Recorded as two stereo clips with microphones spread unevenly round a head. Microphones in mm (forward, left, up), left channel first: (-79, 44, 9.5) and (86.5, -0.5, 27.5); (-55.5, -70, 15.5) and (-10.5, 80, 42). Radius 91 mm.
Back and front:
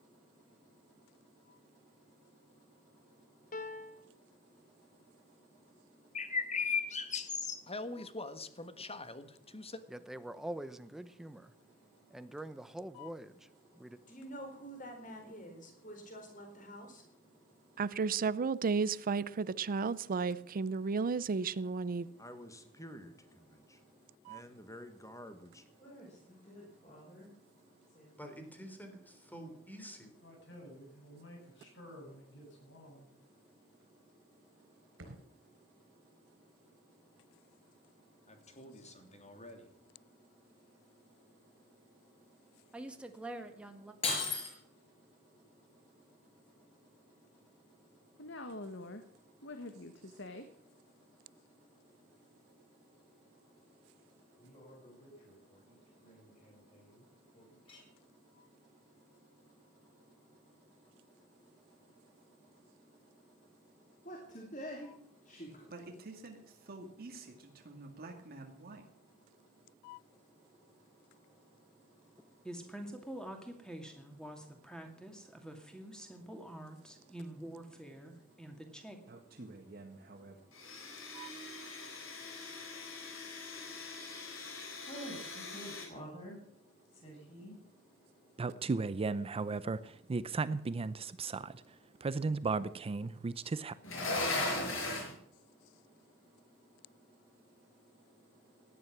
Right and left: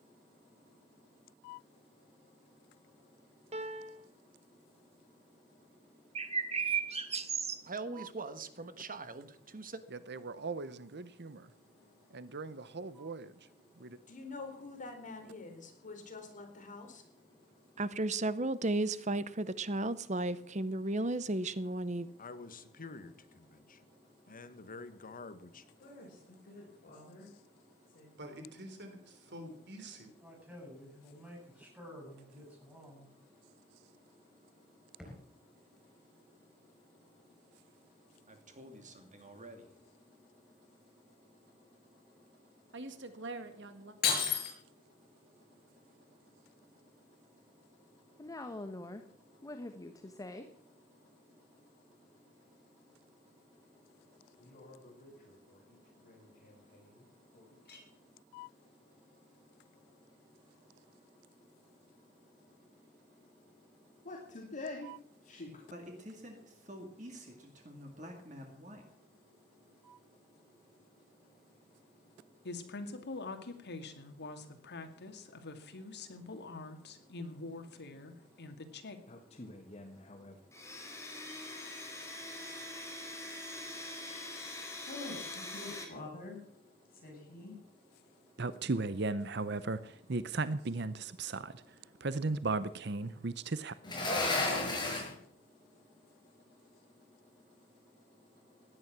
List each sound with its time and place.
3.5 s a piano: 125° left, 1.2 m
6.2 s a bird: 115° left, 1.6 m
7.7 s a man speaking: 110° left, 1.4 m
9.9 s a man speaking: 75° left, 1.0 m
14.1 s a woman speaking: 145° right, 4.5 m
17.8 s a woman speaking: 20° left, 0.7 m
22.2 s a man speaking: 125° right, 1.6 m
25.8 s a woman speaking: 140° right, 6 m
28.2 s a man speaking: 85° left, 3.5 m
30.2 s a man speaking: 155° left, 8 m
35.0 s a thud: 10° right, 3.5 m
38.3 s a man speaking: 115° left, 3 m
42.7 s a woman speaking: 70° left, 2 m
44.0 s breaking glass: 135° right, 5 m
48.2 s a woman speaking: 175° right, 1.2 m
54.4 s a man speaking: 140° right, 7 m
57.6 s a clink: 130° right, 6 m
64.0 s a man speaking: 145° right, 3 m
65.7 s a man speaking: 20° left, 2.5 m
72.5 s a woman speaking: 110° right, 2.5 m
79.1 s a man speaking: 55° right, 1.7 m
80.5 s a blender: straight behind, 4 m
84.9 s a woman speaking: 135° right, 10 m
88.4 s a man speaking: 45° left, 0.6 m
93.8 s a sliding door: 170° right, 7 m